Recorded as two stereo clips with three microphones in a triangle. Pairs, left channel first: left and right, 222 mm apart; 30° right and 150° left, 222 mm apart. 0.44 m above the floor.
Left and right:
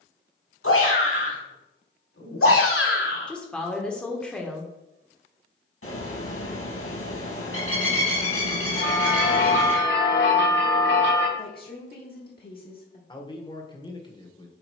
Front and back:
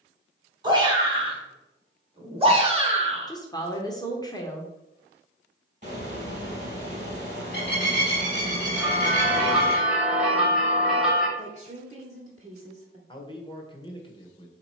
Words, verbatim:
Just follow this old trail. Break string beans into pieces. And I'll be more communicative with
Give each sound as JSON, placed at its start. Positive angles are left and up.
{"t": 0.6, "sound": "a shout", "azimuth_deg": 80, "distance_m": 3.5}
{"t": 3.3, "sound": "a woman speaking", "azimuth_deg": 10, "distance_m": 1.0}
{"t": 5.8, "sound": "a bird", "azimuth_deg": 95, "distance_m": 3.5}
{"t": 8.8, "sound": "a bell", "azimuth_deg": 65, "distance_m": 1.8}
{"t": 11.4, "sound": "a woman speaking", "azimuth_deg": 110, "distance_m": 1.1}
{"t": 13.1, "sound": "a man speaking", "azimuth_deg": 30, "distance_m": 1.2}